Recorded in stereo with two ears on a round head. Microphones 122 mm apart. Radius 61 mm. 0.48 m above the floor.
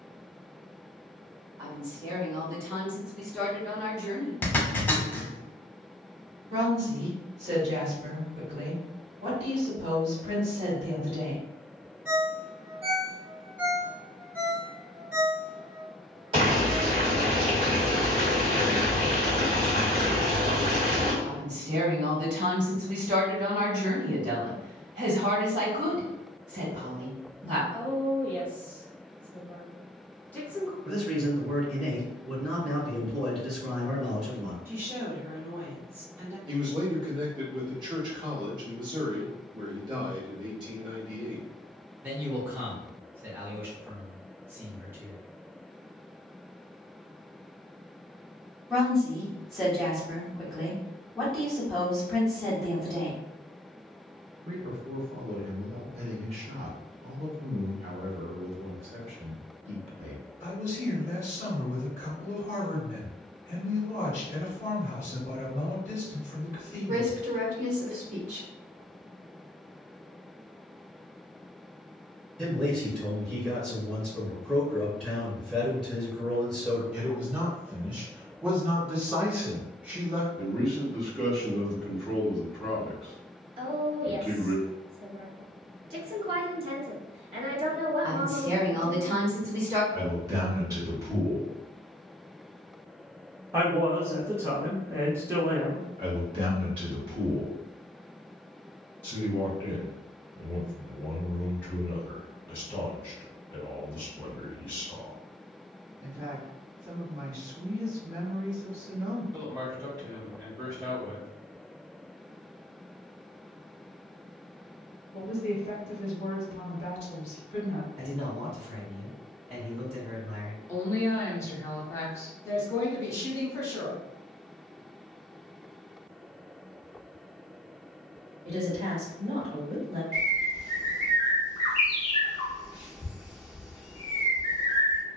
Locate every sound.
1.6 s a woman speaking: 30° right (ahead or behind), 1.4 m; by 4.3 s 25° left (ahead or behind), 1.1 m
4.4 s a zipper: 15° left (ahead or behind), 0.8 m
6.5 s a woman speaking: 45° right (ahead or behind), 1.6 m
12.1 s a ringtone: 15° right (ahead or behind), 0.9 m
16.3 s boiling: 45° right (ahead or behind), 1.8 m
21.2 s a woman speaking: 55° right (ahead or behind), 1.7 m
27.7 s a woman speaking: 10° left (ahead or behind), 0.9 m
30.9 s a man speaking: centre (ahead or behind), 0.8 m
34.6 s a woman speaking: 15° right (ahead or behind), 0.7 m
36.5 s a man speaking: 35° right (ahead or behind), 1.4 m
42.0 s a man speaking: 15° right (ahead or behind), 0.7 m
48.7 s a woman speaking: centre (ahead or behind), 1.1 m
54.5 s a man speaking: 45° right (ahead or behind), 0.9 m
60.4 s a man speaking: 20° left (ahead or behind), 1.3 m
66.9 s a woman speaking: 60° right (ahead or behind), 1.3 m
72.4 s a man speaking: 10° right (ahead or behind), 0.8 m
76.9 s a man speaking: 10° right (ahead or behind), 1.1 m
80.4 s a man speaking: centre (ahead or behind), 1.4 m
83.6 s a woman speaking: 45° right (ahead or behind), 1.0 m
88.0 s a woman speaking: 25° right (ahead or behind), 1.2 m
89.9 s a man speaking: 25° right (ahead or behind), 1.0 m
93.5 s a man speaking: 20° right (ahead or behind), 0.8 m
96.0 s a man speaking: 40° right (ahead or behind), 1.0 m
99.0 s a man speaking: 15° left (ahead or behind), 1.4 m
106.0 s a woman speaking: 30° right (ahead or behind), 1.4 m
109.3 s a man speaking: 30° right (ahead or behind), 1.1 m
115.1 s a woman speaking: 55° left (ahead or behind), 1.1 m
118.0 s a man speaking: 50° right (ahead or behind), 1.7 m
120.7 s a woman speaking: 20° left (ahead or behind), 0.7 m
122.5 s a woman speaking: 20° left (ahead or behind), 0.9 m
128.4 s a woman speaking: 50° right (ahead or behind), 1.6 m
130.1 s a bird: 25° left (ahead or behind), 1.0 m